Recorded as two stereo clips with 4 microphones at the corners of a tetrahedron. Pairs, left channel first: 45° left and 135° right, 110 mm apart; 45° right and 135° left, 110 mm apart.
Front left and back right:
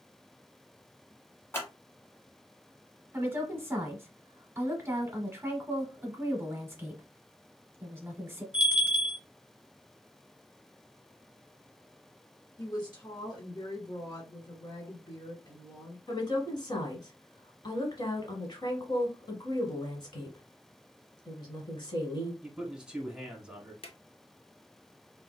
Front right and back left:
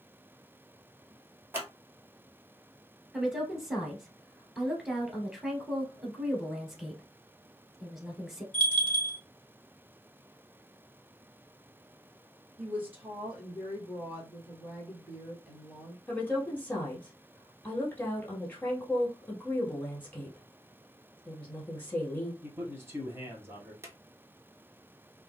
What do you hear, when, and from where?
1.5 s scissors: 90° left, 1.1 m
3.1 s a woman speaking: 145° right, 1.1 m
8.5 s a bell: 145° left, 2 m
12.6 s a woman speaking: 70° left, 1.9 m
16.1 s a woman speaking: 20° left, 1.5 m
22.4 s a man speaking: 155° left, 1.3 m
23.8 s a drawer: 70° left, 0.7 m